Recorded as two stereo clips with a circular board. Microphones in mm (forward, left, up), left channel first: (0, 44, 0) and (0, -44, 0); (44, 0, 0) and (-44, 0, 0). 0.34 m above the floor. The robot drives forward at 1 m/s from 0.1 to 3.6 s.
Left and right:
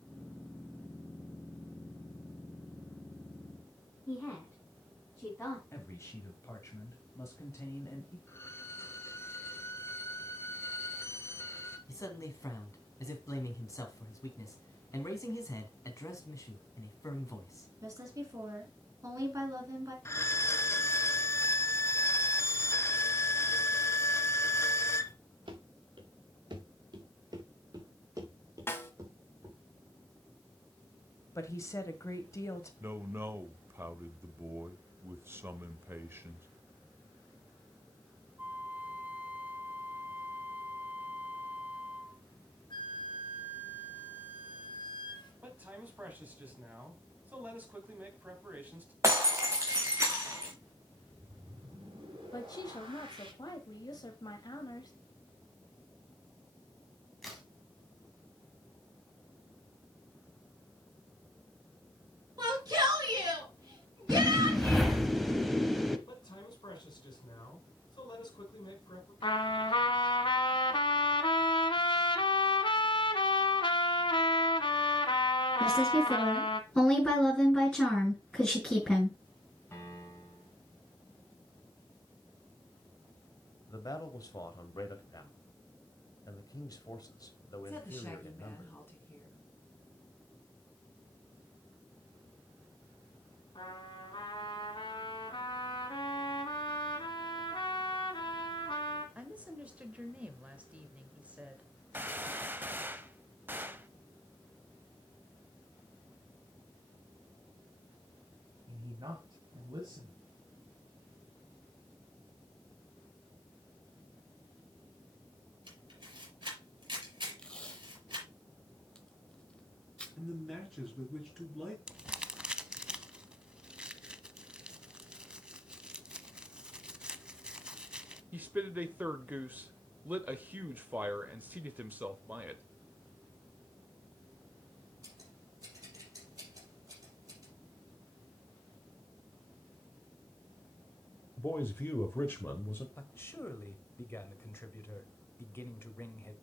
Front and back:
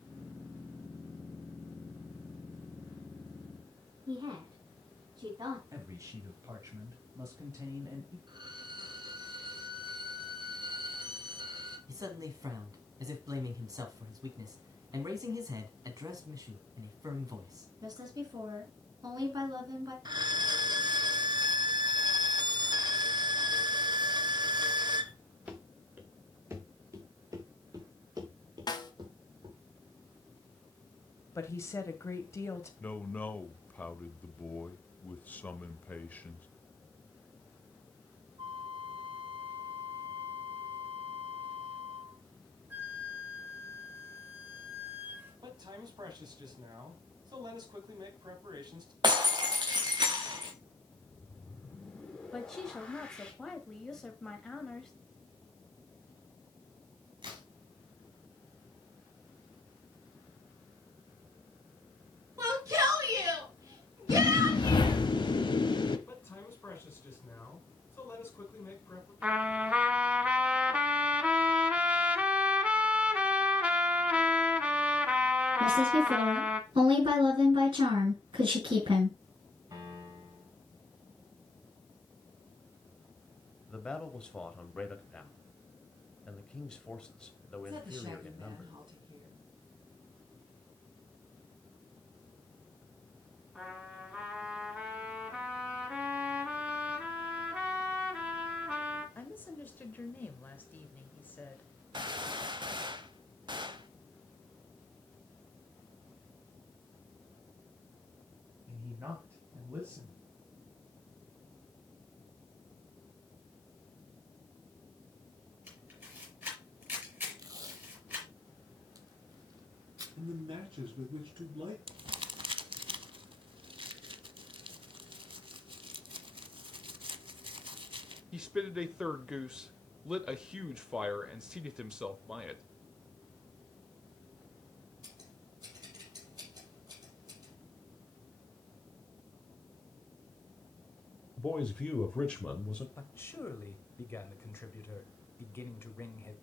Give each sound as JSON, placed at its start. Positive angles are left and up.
{"t": 4.1, "sound": "a woman speaking", "azimuth_deg": 160, "distance_m": 3.0}
{"t": 5.7, "sound": "a man speaking", "azimuth_deg": 140, "distance_m": 1.9}
{"t": 8.3, "sound": "a violin", "azimuth_deg": 150, "distance_m": 1.3}
{"t": 11.9, "sound": "a man speaking", "azimuth_deg": 140, "distance_m": 2.5}
{"t": 17.8, "sound": "a woman speaking", "azimuth_deg": -140, "distance_m": 3.5}
{"t": 20.1, "sound": "a violin", "azimuth_deg": 145, "distance_m": 0.6}
{"t": 25.5, "sound": "running footsteps", "azimuth_deg": -105, "distance_m": 2.0}
{"t": 28.7, "sound": "a snare drum", "azimuth_deg": 30, "distance_m": 1.0}
{"t": 31.4, "sound": "a woman speaking", "azimuth_deg": 45, "distance_m": 1.6}
{"t": 32.8, "sound": "a man speaking", "azimuth_deg": -55, "distance_m": 1.0}
{"t": 38.4, "sound": "a flute", "azimuth_deg": -160, "distance_m": 0.8}
{"t": 42.7, "sound": "a flute", "azimuth_deg": 115, "distance_m": 2.5}
{"t": 45.4, "sound": "a man speaking", "azimuth_deg": -155, "distance_m": 2.5}
{"t": 49.0, "sound": "breaking glass", "azimuth_deg": -145, "distance_m": 2.5}
{"t": 51.0, "sound": "a whoosh", "azimuth_deg": -80, "distance_m": 3.0}
{"t": 52.3, "sound": "a woman speaking", "azimuth_deg": 80, "distance_m": 1.3}
{"t": 57.2, "sound": "a crack", "azimuth_deg": 175, "distance_m": 3.0}
{"t": 62.4, "sound": "a shout", "azimuth_deg": -130, "distance_m": 5.5}
{"t": 64.1, "sound": "a whoosh", "azimuth_deg": 0, "distance_m": 0.9}
{"t": 66.1, "sound": "a man speaking", "azimuth_deg": 65, "distance_m": 2.5}
{"t": 69.2, "sound": "a trumpet", "azimuth_deg": 105, "distance_m": 1.1}
{"t": 75.6, "sound": "a woman speaking", "azimuth_deg": 170, "distance_m": 5.5}
{"t": 79.7, "sound": "a piano", "azimuth_deg": 145, "distance_m": 3.0}
{"t": 83.7, "sound": "a man speaking", "azimuth_deg": 75, "distance_m": 1.5}
{"t": 87.7, "sound": "a woman speaking", "azimuth_deg": 155, "distance_m": 3.5}
{"t": 93.5, "sound": "a trumpet", "azimuth_deg": 100, "distance_m": 3.5}
{"t": 99.2, "sound": "a woman speaking", "azimuth_deg": -35, "distance_m": 1.6}
{"t": 101.9, "sound": "a gunshot", "azimuth_deg": -155, "distance_m": 0.5}
{"t": 108.7, "sound": "a man speaking", "azimuth_deg": -120, "distance_m": 2.0}
{"t": 115.7, "sound": "a camera shutter", "azimuth_deg": -110, "distance_m": 5.0}
{"t": 117.4, "sound": "tape being pulled", "azimuth_deg": 165, "distance_m": 1.2}
{"t": 120.2, "sound": "a man speaking", "azimuth_deg": 180, "distance_m": 5.0}
{"t": 121.9, "sound": "crumpling", "azimuth_deg": -170, "distance_m": 0.6}
{"t": 128.3, "sound": "a man speaking", "azimuth_deg": -110, "distance_m": 0.9}
{"t": 135.0, "sound": "scissors", "azimuth_deg": -140, "distance_m": 3.5}
{"t": 141.4, "sound": "a man speaking", "azimuth_deg": 60, "distance_m": 1.2}
{"t": 143.0, "sound": "a man speaking", "azimuth_deg": 45, "distance_m": 1.3}